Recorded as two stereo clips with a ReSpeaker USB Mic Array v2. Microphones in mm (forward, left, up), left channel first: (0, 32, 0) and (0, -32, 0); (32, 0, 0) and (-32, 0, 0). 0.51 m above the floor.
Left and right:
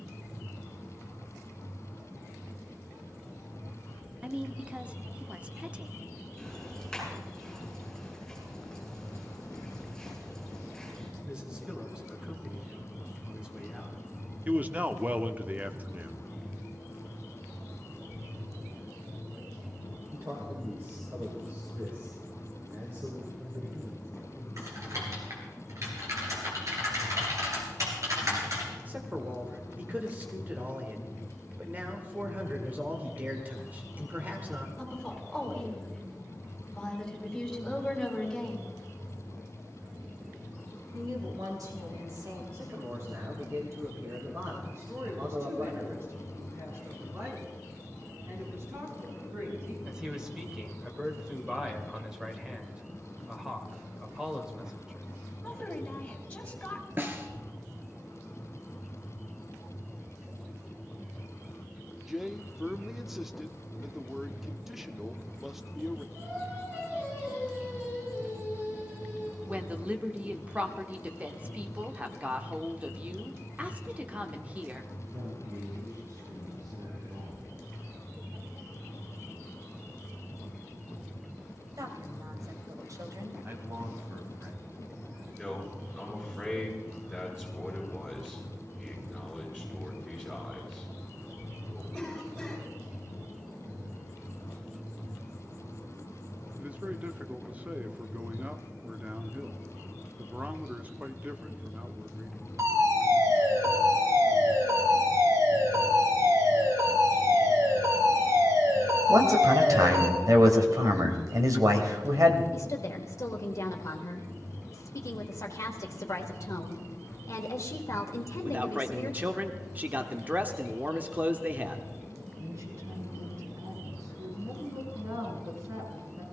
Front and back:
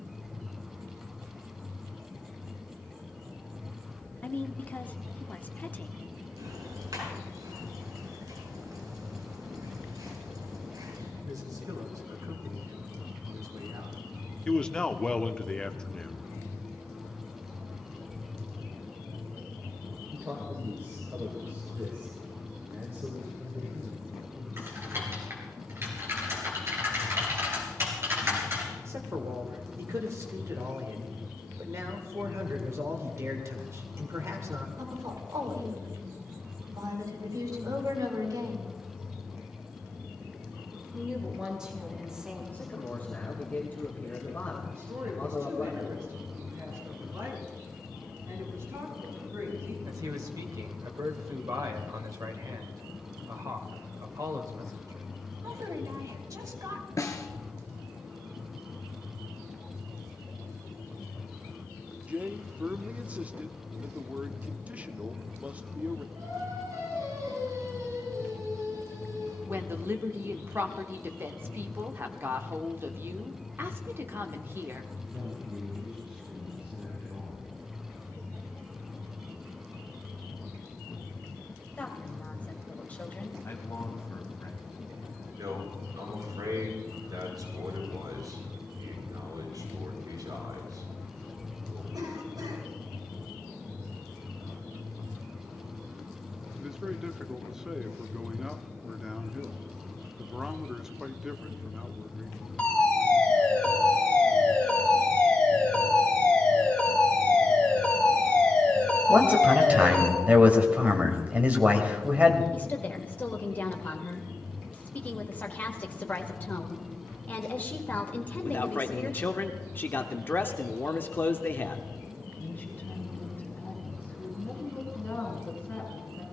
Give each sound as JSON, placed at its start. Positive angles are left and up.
{"t": 4.2, "sound": "a woman speaking", "azimuth_deg": -35, "distance_m": 0.9}
{"t": 6.4, "sound": "ticking", "azimuth_deg": 170, "distance_m": 7.0}
{"t": 11.2, "sound": "a man speaking", "azimuth_deg": -165, "distance_m": 4.0}
{"t": 14.4, "sound": "a man speaking", "azimuth_deg": -60, "distance_m": 0.7}
{"t": 20.1, "sound": "a man speaking", "azimuth_deg": -135, "distance_m": 2.5}
{"t": 24.6, "sound": "typing on a keyboard", "azimuth_deg": -130, "distance_m": 4.0}
{"t": 28.8, "sound": "a man speaking", "azimuth_deg": -150, "distance_m": 1.7}
{"t": 34.8, "sound": "a woman speaking", "azimuth_deg": 175, "distance_m": 4.5}
{"t": 40.9, "sound": "a woman speaking", "azimuth_deg": -100, "distance_m": 4.5}
{"t": 42.5, "sound": "a man speaking", "azimuth_deg": -60, "distance_m": 3.0}
{"t": 44.7, "sound": "a woman speaking", "azimuth_deg": -135, "distance_m": 5.5}
{"t": 49.9, "sound": "a man speaking", "azimuth_deg": -170, "distance_m": 1.9}
{"t": 55.4, "sound": "a woman speaking", "azimuth_deg": 160, "distance_m": 2.5}
{"t": 57.0, "sound": "a snare drum", "azimuth_deg": -35, "distance_m": 1.5}
{"t": 62.1, "sound": "a man speaking", "azimuth_deg": -170, "distance_m": 0.7}
{"t": 66.2, "sound": "singing", "azimuth_deg": -155, "distance_m": 8.0}
{"t": 69.5, "sound": "a woman speaking", "azimuth_deg": -145, "distance_m": 1.1}
{"t": 75.0, "sound": "a man speaking", "azimuth_deg": -110, "distance_m": 8.0}
{"t": 81.8, "sound": "a woman speaking", "azimuth_deg": -65, "distance_m": 2.0}
{"t": 83.4, "sound": "a man speaking", "azimuth_deg": -40, "distance_m": 2.5}
{"t": 85.3, "sound": "a man speaking", "azimuth_deg": -175, "distance_m": 7.5}
{"t": 91.9, "sound": "a cough", "azimuth_deg": 180, "distance_m": 7.5}
{"t": 96.6, "sound": "a man speaking", "azimuth_deg": -105, "distance_m": 0.7}
{"t": 102.6, "sound": "a fire alarm", "azimuth_deg": -70, "distance_m": 4.5}
{"t": 109.1, "sound": "a man speaking", "azimuth_deg": -115, "distance_m": 2.0}
{"t": 112.5, "sound": "a woman speaking", "azimuth_deg": 60, "distance_m": 1.5}
{"t": 118.4, "sound": "a man speaking", "azimuth_deg": -40, "distance_m": 0.9}
{"t": 122.4, "sound": "a woman speaking", "azimuth_deg": -60, "distance_m": 5.5}